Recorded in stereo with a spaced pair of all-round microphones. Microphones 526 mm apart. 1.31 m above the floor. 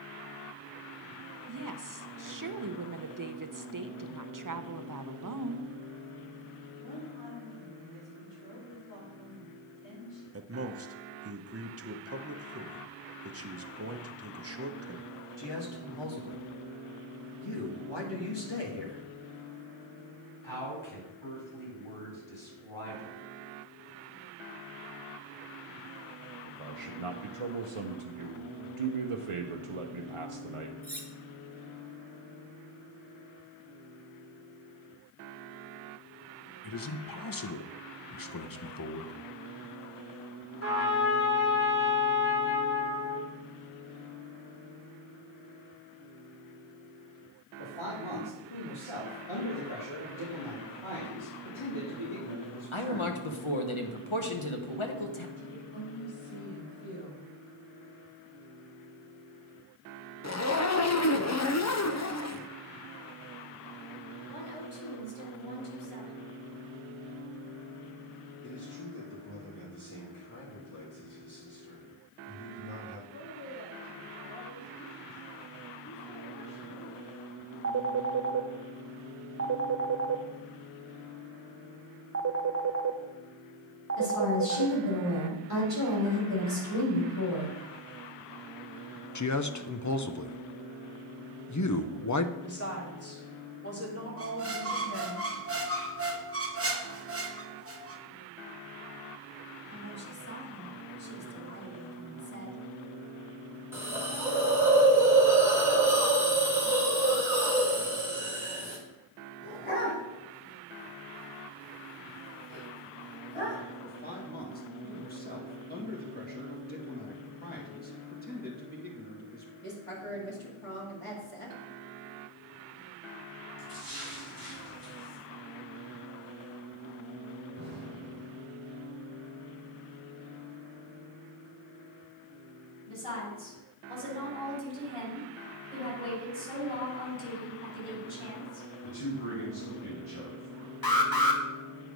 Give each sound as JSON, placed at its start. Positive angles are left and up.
{"t": 1.5, "sound": "a woman speaking", "side_deg": -40, "distance_m": 0.6}
{"t": 6.8, "sound": "a woman speaking", "side_deg": 50, "distance_m": 3.0}
{"t": 10.3, "sound": "a man speaking", "side_deg": -25, "distance_m": 0.7}
{"t": 15.4, "sound": "a man speaking", "side_deg": 55, "distance_m": 1.8}
{"t": 20.4, "sound": "a man speaking", "side_deg": 60, "distance_m": 4.0}
{"t": 26.4, "sound": "a man speaking", "side_deg": -75, "distance_m": 0.7}
{"t": 30.8, "sound": "cutlery clinking", "side_deg": 5, "distance_m": 1.2}
{"t": 36.6, "sound": "a man speaking", "side_deg": 40, "distance_m": 0.7}
{"t": 40.6, "sound": "a trumpet", "side_deg": 30, "distance_m": 3.0}
{"t": 47.6, "sound": "a man speaking", "side_deg": 65, "distance_m": 2.5}
{"t": 52.7, "sound": "a man speaking", "side_deg": 65, "distance_m": 1.2}
{"t": 55.4, "sound": "a woman speaking", "side_deg": 85, "distance_m": 4.5}
{"t": 60.2, "sound": "a zipper", "side_deg": 30, "distance_m": 0.5}
{"t": 64.3, "sound": "a woman speaking", "side_deg": 50, "distance_m": 3.0}
{"t": 68.4, "sound": "a man speaking", "side_deg": 35, "distance_m": 2.5}
{"t": 73.1, "sound": "a woman speaking", "side_deg": 45, "distance_m": 1.4}
{"t": 77.6, "sound": "a phone ringing", "side_deg": -30, "distance_m": 0.5}
{"t": 84.0, "sound": "a woman speaking", "side_deg": 80, "distance_m": 4.0}
{"t": 89.2, "sound": "a man speaking", "side_deg": 35, "distance_m": 0.5}
{"t": 92.4, "sound": "a woman speaking", "side_deg": 25, "distance_m": 3.0}
{"t": 94.2, "sound": "a squeak", "side_deg": -25, "distance_m": 0.8}
{"t": 99.7, "sound": "a woman speaking", "side_deg": -20, "distance_m": 1.9}
{"t": 103.7, "sound": "a hiss", "side_deg": -5, "distance_m": 1.9}
{"t": 109.4, "sound": "a dog barking", "side_deg": 75, "distance_m": 3.5}
{"t": 113.8, "sound": "a man speaking", "side_deg": 15, "distance_m": 1.9}
{"t": 119.6, "sound": "a woman speaking", "side_deg": 70, "distance_m": 2.0}
{"t": 123.6, "sound": "a splash", "side_deg": 75, "distance_m": 4.5}
{"t": 127.5, "sound": "an explosion", "side_deg": 80, "distance_m": 3.5}
{"t": 132.9, "sound": "a woman speaking", "side_deg": 65, "distance_m": 5.0}
{"t": 138.8, "sound": "a man speaking", "side_deg": 85, "distance_m": 4.0}
{"t": 140.8, "sound": "an alarm", "side_deg": 40, "distance_m": 1.2}